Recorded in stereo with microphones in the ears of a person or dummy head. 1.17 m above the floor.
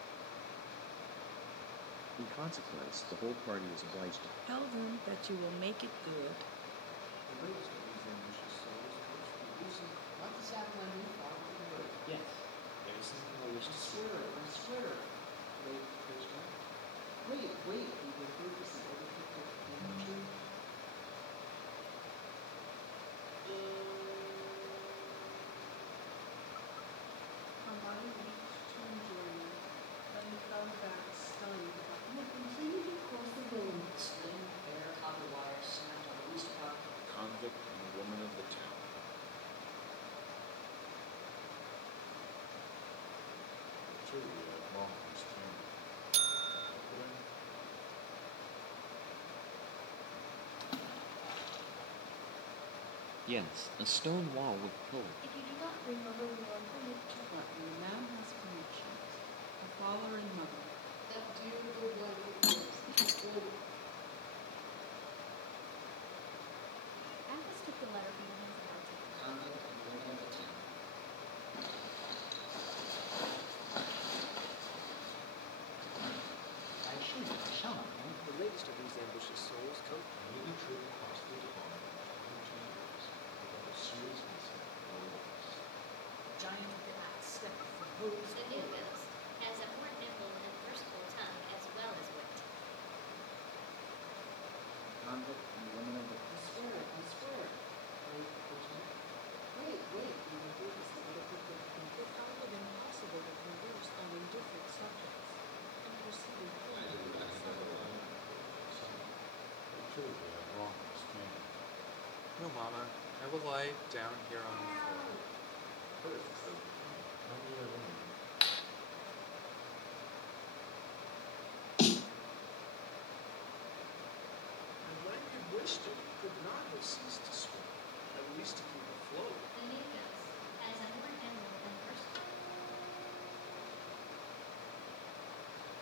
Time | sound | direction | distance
2.2 | a man speaking | 15° right (ahead or behind) | 0.6 m
4.5 | a woman speaking | 80° right | 0.6 m
7.3 | a man speaking | 70° left (ahead or behind) | 3.5 m
10.2 | a man speaking | 20° right (ahead or behind) | 7.5 m
12.1 | a man speaking | 35° left (ahead or behind) | 2 m
13.7 | a woman speaking | 35° right (ahead or behind) | 8 m
19.6 | a ringtone | 35° right (ahead or behind) | 3.5 m
23.4 | a guitar | 85° right | 6.5 m
27.6 | a woman speaking | 55° left (ahead or behind) | 2.5 m
32.1 | a woman speaking | 30° right (ahead or behind) | 2.5 m
33.9 | a man speaking | 25° right (ahead or behind) | 9 m
37.0 | a man speaking | 10° right (ahead or behind) | 1.6 m
43.9 | a man speaking | 70° left (ahead or behind) | 3.5 m
46.1 | a buzzer | 35° right (ahead or behind) | 0.6 m
50.6 | a splash | 30° left (ahead or behind) | 2 m
53.3 | a man speaking | 45° right (ahead or behind) | 0.5 m
55.2 | a woman speaking | 5° left (ahead or behind) | 2.5 m
57.3 | a woman speaking | 55° right (ahead or behind) | 1.4 m
61.1 | a woman speaking | 50° right (ahead or behind) | 9 m
62.4 | a rattle | 40° left (ahead or behind) | 0.6 m
67.3 | a woman speaking | 60° right (ahead or behind) | 1.4 m
69.0 | a man speaking | 30° right (ahead or behind) | 8 m
71.5 | a zipper | 25° left (ahead or behind) | 7.5 m
76.8 | a man speaking | 20° left (ahead or behind) | 4 m
78.2 | a man speaking | 55° left (ahead or behind) | 1.3 m
80.2 | a man speaking | 35° left (ahead or behind) | 3.5 m
86.3 | a man speaking | 15° right (ahead or behind) | 4 m
88.3 | a woman speaking | 65° right (ahead or behind) | 2.5 m
94.9 | a man speaking | 20° right (ahead or behind) | 1.2 m
96.3 | a woman speaking | 40° right (ahead or behind) | 2.5 m
102.0 | a woman speaking | 55° right (ahead or behind) | 1.1 m
106.7 | a man speaking | 70° right (ahead or behind) | 9 m
109.7 | a man speaking | 35° left (ahead or behind) | 1.9 m
112.4 | a man speaking | centre (ahead or behind) | 1.0 m
114.3 | a cat meowing | 80° left | 6 m
116.0 | a man speaking | 25° right (ahead or behind) | 4.5 m
118.4 | a clap | 25° left (ahead or behind) | 0.7 m
121.8 | a snare drum | 45° left (ahead or behind) | 0.6 m
124.8 | a woman speaking | 60° left (ahead or behind) | 3 m
129.5 | a woman speaking | 80° left | 4.5 m
132.2 | a guitar | 60° left (ahead or behind) | 2 m